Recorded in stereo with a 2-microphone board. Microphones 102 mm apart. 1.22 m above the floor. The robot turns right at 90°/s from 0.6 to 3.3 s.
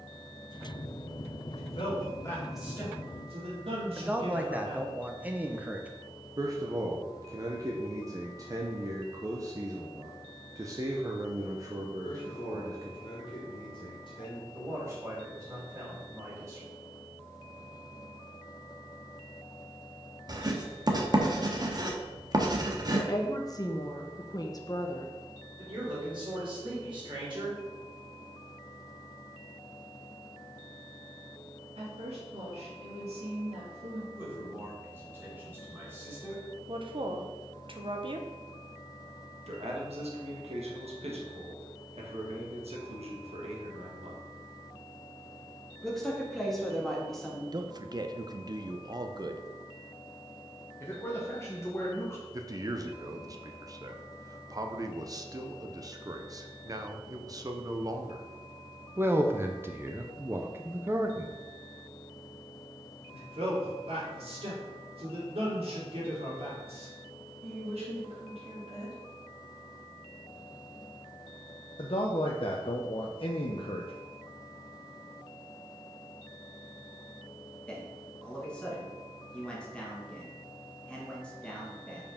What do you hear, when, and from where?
1.5 s a man speaking: 90° left, 2.5 m; by 4.9 s 110° right, 2.5 m
4.0 s a man speaking: 15° right (ahead or behind), 0.8 m
6.4 s a man speaking: 35° right (ahead or behind), 0.8 m
12.0 s a man speaking: 50° left (ahead or behind), 1.8 m
14.5 s a man speaking: 30° right (ahead or behind), 3 m
20.3 s writing: 40° right (ahead or behind), 1.0 m
22.9 s a woman speaking: 35° left (ahead or behind), 0.7 m
25.6 s a man speaking: 50° right (ahead or behind), 3 m
31.8 s a woman speaking: 75° right (ahead or behind), 2.5 m
34.1 s a man speaking: 20° right (ahead or behind), 3 m
36.7 s a woman speaking: 55° right (ahead or behind), 0.9 m
39.5 s a man speaking: 80° right, 1.7 m
45.8 s a woman speaking: 5° left (ahead or behind), 1.8 m
47.5 s a man speaking: 40° right (ahead or behind), 0.5 m
50.8 s a man speaking: 25° left (ahead or behind), 1.1 m
52.3 s a man speaking: 35° right (ahead or behind), 0.7 m
59.0 s a man speaking: 20° right (ahead or behind), 0.7 m
63.1 s a man speaking: 70° right (ahead or behind), 3 m
67.4 s a woman speaking: 80° right, 2.5 m
71.8 s a man speaking: 60° left (ahead or behind), 0.6 m
77.7 s a man speaking: 10° left (ahead or behind), 1.7 m